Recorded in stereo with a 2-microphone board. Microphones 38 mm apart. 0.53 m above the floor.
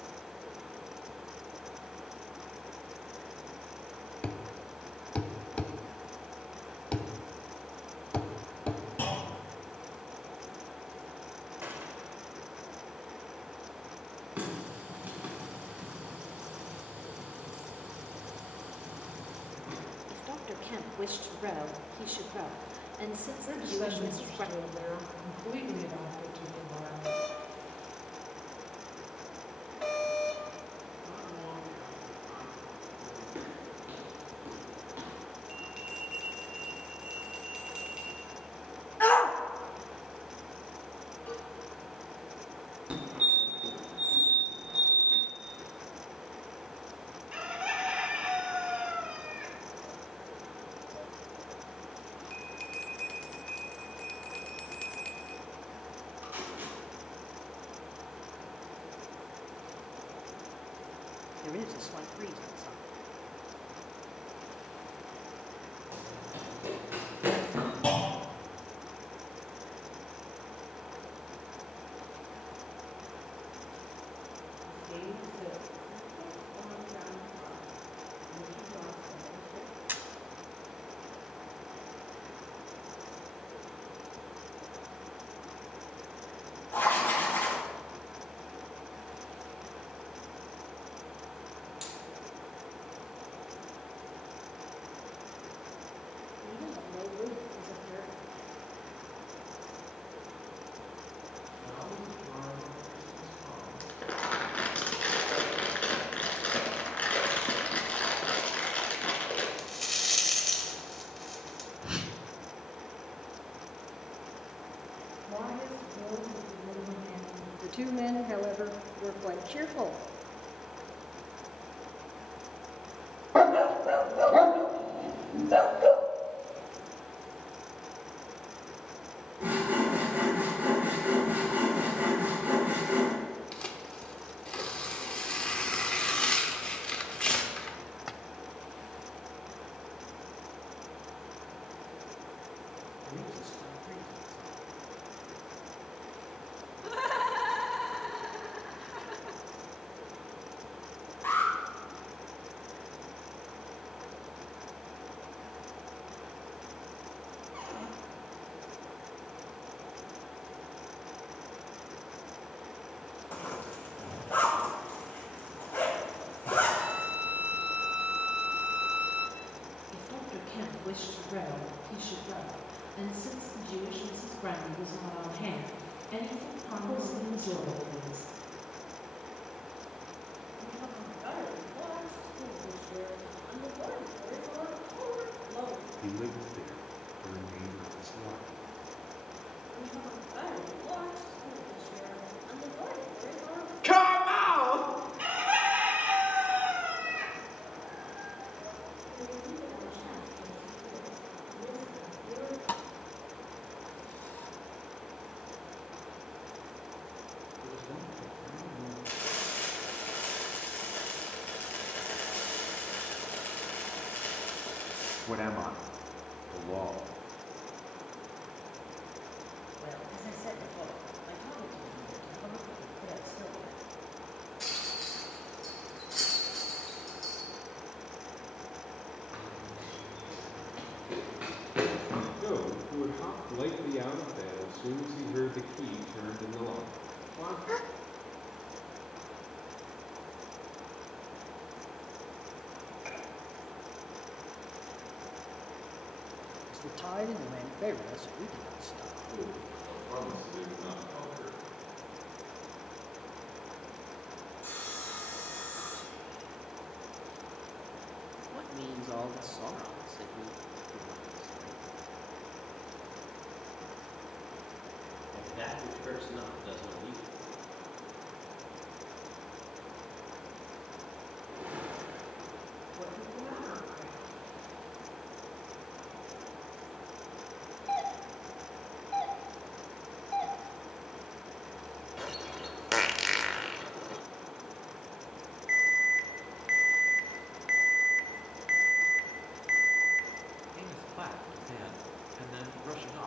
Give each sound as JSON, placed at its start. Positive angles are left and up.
{"t": 4.2, "sound": "a thud", "side_deg": 35, "distance_m": 0.8}
{"t": 9.0, "sound": "a clunk", "side_deg": 65, "distance_m": 1.7}
{"t": 11.6, "sound": "a gunshot", "side_deg": -65, "distance_m": 1.4}
{"t": 14.4, "sound": "a running tap", "side_deg": -50, "distance_m": 3.5}
{"t": 20.1, "sound": "a woman speaking", "side_deg": -50, "distance_m": 1.0}
{"t": 23.5, "sound": "a woman speaking", "side_deg": -25, "distance_m": 1.9}
{"t": 27.0, "sound": "a doorbell", "side_deg": -5, "distance_m": 1.8}
{"t": 31.1, "sound": "a man speaking", "side_deg": -55, "distance_m": 4.5}
{"t": 33.4, "sound": "footsteps", "side_deg": -50, "distance_m": 3.0}
{"t": 35.5, "sound": "a bell", "side_deg": -20, "distance_m": 3.5}
{"t": 39.0, "sound": "a shout", "side_deg": 50, "distance_m": 1.1}
{"t": 41.3, "sound": "a cowbell", "side_deg": 40, "distance_m": 6.5}
{"t": 42.9, "sound": "a fire alarm", "side_deg": -35, "distance_m": 2.5}
{"t": 47.3, "sound": "a bird", "side_deg": -30, "distance_m": 0.7}
{"t": 52.3, "sound": "a bell", "side_deg": 25, "distance_m": 0.8}
{"t": 56.2, "sound": "tape being pulled", "side_deg": -65, "distance_m": 3.5}
{"t": 61.4, "sound": "a man speaking", "side_deg": -25, "distance_m": 0.8}
{"t": 65.9, "sound": "running footsteps", "side_deg": -85, "distance_m": 6.0}
{"t": 67.8, "sound": "a clunk", "side_deg": 35, "distance_m": 3.5}
{"t": 74.7, "sound": "a woman speaking", "side_deg": -70, "distance_m": 4.0}
{"t": 79.9, "sound": "a camera shutter", "side_deg": -65, "distance_m": 0.8}
{"t": 86.7, "sound": "writing", "side_deg": 65, "distance_m": 3.5}
{"t": 91.8, "sound": "a dropped coin", "side_deg": -10, "distance_m": 3.5}
{"t": 96.4, "sound": "a woman speaking", "side_deg": -30, "distance_m": 1.3}
{"t": 101.6, "sound": "a man speaking", "side_deg": 5, "distance_m": 5.5}
{"t": 103.8, "sound": "crumpling", "side_deg": 40, "distance_m": 2.0}
{"t": 109.6, "sound": "a rattle", "side_deg": 5, "distance_m": 1.2}
{"t": 111.8, "sound": "a whoosh", "side_deg": -20, "distance_m": 1.2}
{"t": 115.3, "sound": "a woman speaking", "side_deg": -65, "distance_m": 2.5}
{"t": 117.6, "sound": "a woman speaking", "side_deg": -25, "distance_m": 0.9}
{"t": 123.3, "sound": "a dog barking", "side_deg": -25, "distance_m": 1.0}
{"t": 129.4, "sound": "sawing", "side_deg": -55, "distance_m": 5.0}
{"t": 133.5, "sound": "tearing paper", "side_deg": 30, "distance_m": 1.3}
{"t": 138.1, "sound": "a splash", "side_deg": 0, "distance_m": 0.6}
{"t": 143.0, "sound": "a man speaking", "side_deg": 5, "distance_m": 4.5}
{"t": 146.8, "sound": "laughter", "side_deg": -10, "distance_m": 0.7}
{"t": 151.2, "sound": "an alarm", "side_deg": 75, "distance_m": 3.0}
{"t": 157.5, "sound": "a cupboard door", "side_deg": -40, "distance_m": 3.0}
{"t": 163.3, "sound": "a zipper", "side_deg": 55, "distance_m": 3.5}
{"t": 166.8, "sound": "a violin", "side_deg": -55, "distance_m": 1.2}
{"t": 169.9, "sound": "a woman speaking", "side_deg": 40, "distance_m": 5.5}
{"t": 176.8, "sound": "a woman speaking", "side_deg": -60, "distance_m": 3.5}
{"t": 180.6, "sound": "a woman speaking", "side_deg": -70, "distance_m": 3.0}
{"t": 186.0, "sound": "a man speaking", "side_deg": 5, "distance_m": 1.3}
{"t": 189.7, "sound": "a woman speaking", "side_deg": 15, "distance_m": 3.0}
{"t": 193.8, "sound": "a shout", "side_deg": 20, "distance_m": 1.7}
{"t": 195.2, "sound": "a bird", "side_deg": -50, "distance_m": 1.0}
{"t": 199.1, "sound": "a woman speaking", "side_deg": -70, "distance_m": 7.0}
{"t": 202.7, "sound": "a thud", "side_deg": 60, "distance_m": 0.6}
{"t": 207.6, "sound": "a man speaking", "side_deg": 30, "distance_m": 1.5}
{"t": 209.1, "sound": "frying", "side_deg": 55, "distance_m": 3.5}
{"t": 215.3, "sound": "a man speaking", "side_deg": -20, "distance_m": 0.9}
{"t": 219.8, "sound": "a man speaking", "side_deg": 75, "distance_m": 2.5}
{"t": 224.6, "sound": "a rattle", "side_deg": 5, "distance_m": 4.5}
{"t": 229.3, "sound": "running footsteps", "side_deg": -50, "distance_m": 2.5}
{"t": 232.4, "sound": "a man speaking", "side_deg": 45, "distance_m": 1.3}
{"t": 237.7, "sound": "a gasp", "side_deg": 30, "distance_m": 0.6}
{"t": 243.1, "sound": "a gunshot", "side_deg": -30, "distance_m": 6.0}
{"t": 246.7, "sound": "a man speaking", "side_deg": -20, "distance_m": 0.8}
{"t": 249.1, "sound": "a man speaking", "side_deg": -70, "distance_m": 5.0}
{"t": 254.6, "sound": "sawing", "side_deg": 70, "distance_m": 1.9}
{"t": 258.5, "sound": "a man speaking", "side_deg": -20, "distance_m": 0.8}
{"t": 265.3, "sound": "a man speaking", "side_deg": -10, "distance_m": 4.5}
{"t": 271.5, "sound": "a whoosh", "side_deg": -45, "distance_m": 1.2}
{"t": 273.0, "sound": "a woman speaking", "side_deg": -70, "distance_m": 5.0}
{"t": 277.9, "sound": "a doorbell", "side_deg": 25, "distance_m": 1.2}
{"t": 282.2, "sound": "a bird", "side_deg": -5, "distance_m": 0.8}
{"t": 285.7, "sound": "an alarm", "side_deg": -20, "distance_m": 1.2}
{"t": 290.8, "sound": "a man speaking", "side_deg": -40, "distance_m": 1.4}